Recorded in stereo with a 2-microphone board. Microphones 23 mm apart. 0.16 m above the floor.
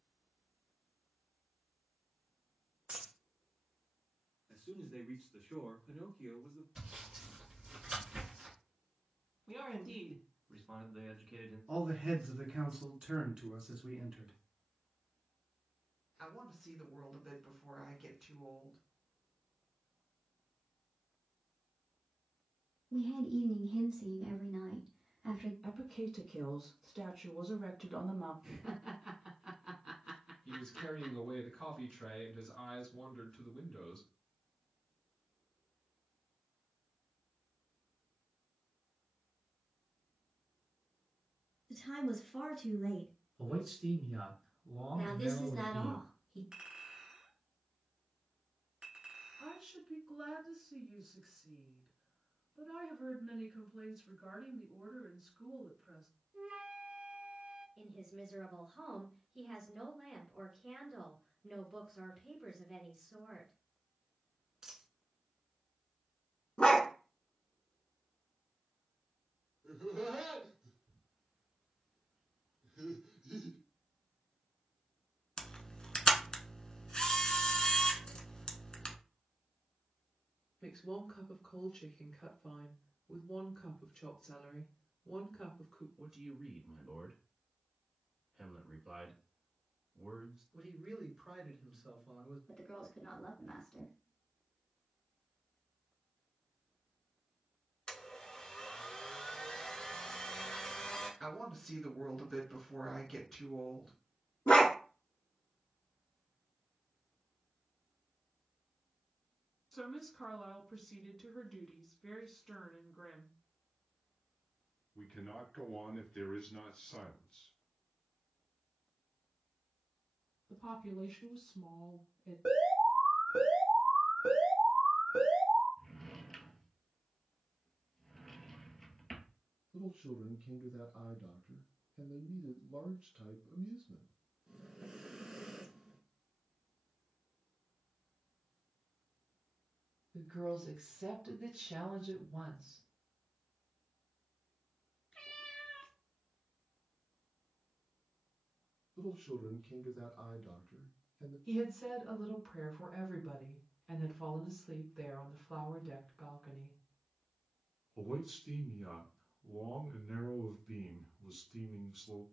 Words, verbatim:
All the heads of the council turned to us as we entered. We had evening hymn-singing every night. After Epictetus's statue was erected on the mountain. He was carrying away the coffee tray, and his eyes wandered to the windows. The time was far too late. A white steam yacht, long now and this is not all. He... I should be glad to see you succeed, but I have heard many complaints regarding the order in school at present. In his miserable home, he has no lamp or candle, no books or papers of any sort. Mix one cup of cold chicken cut fine with one cup of chopped celery, one cup of cooked... What do you read, my lord? Hamlet replied, words. What he really prided himself on was... But the girls could not love the master. I want to see the world a bit before I get too old. So Miss Carlyle proceeded to her duties, very stern and grim. We cannot go on if there is not silence. The population was small. It... Little children came to that eye doctor, and they needed large-type amusement. The girls accepted the challenge at once. Little children came to that eye doctor, and the... He had said a little prayer for everybody, and had fallen asleep there on the flower-decked balcony. A white steam yacht, long and narrow of beam, was steaming slowly.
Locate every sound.
2.9 s a dropped coin: 75° right (ahead or behind), 0.9 m
4.5 s a man speaking: 30° right (ahead or behind), 1.9 m
6.8 s sawing: 35° right (ahead or behind), 1.7 m
9.5 s a man speaking: 10° right (ahead or behind), 1.4 m
11.7 s a man speaking: 40° right (ahead or behind), 1.3 m
16.2 s a woman speaking: centre (ahead or behind), 1.5 m
22.9 s a woman speaking: 35° right (ahead or behind), 1.9 m
25.6 s a woman speaking: 5° right (ahead or behind), 1.2 m
28.4 s laughter: 35° right (ahead or behind), 1.2 m
30.4 s a man speaking: 35° left (ahead or behind), 1.9 m
41.7 s a woman speaking: 5° left (ahead or behind), 1.7 m
43.4 s a man speaking: 10° right (ahead or behind), 2.5 m
45.0 s a woman speaking: centre (ahead or behind), 1.8 m
46.5 s a clink: 45° right (ahead or behind), 1.0 m
49.4 s a woman speaking: 25° right (ahead or behind), 1.8 m
56.3 s a flute: 70° right (ahead or behind), 0.5 m
57.8 s a woman speaking: 30° right (ahead or behind), 1.5 m
64.6 s a dropped coin: 30° right (ahead or behind), 0.9 m
66.6 s a dog barking: 50° left (ahead or behind), 0.9 m
69.6 s laughter: 40° right (ahead or behind), 2.5 m
75.4 s a camera shutter: 40° left (ahead or behind), 0.6 m
80.6 s a woman speaking: 35° left (ahead or behind), 1.5 m
86.0 s a man speaking: 20° right (ahead or behind), 1.5 m
90.5 s a man speaking: 20° right (ahead or behind), 1.6 m
92.5 s a woman speaking: 35° left (ahead or behind), 1.8 m
97.9 s a blender: 45° left (ahead or behind), 1.1 m
101.2 s a woman speaking: centre (ahead or behind), 1.7 m
104.5 s a dog barking: 55° left (ahead or behind), 0.6 m
109.7 s a woman speaking: centre (ahead or behind), 1.3 m
115.0 s a man speaking: 45° left (ahead or behind), 1.5 m
120.5 s a woman speaking: 20° left (ahead or behind), 1.3 m
122.5 s an alarm: 40° right (ahead or behind), 1.0 m
125.8 s a drawer: 15° left (ahead or behind), 0.7 m
129.7 s a man speaking: 45° right (ahead or behind), 1.5 m
134.5 s breathing: 45° right (ahead or behind), 0.9 m
140.1 s a woman speaking: 50° right (ahead or behind), 2 m
145.1 s a cat meowing: 60° left (ahead or behind), 0.7 m
149.0 s a man speaking: 10° right (ahead or behind), 1.3 m
151.5 s a woman speaking: centre (ahead or behind), 1.5 m
158.0 s a man speaking: 15° right (ahead or behind), 1.2 m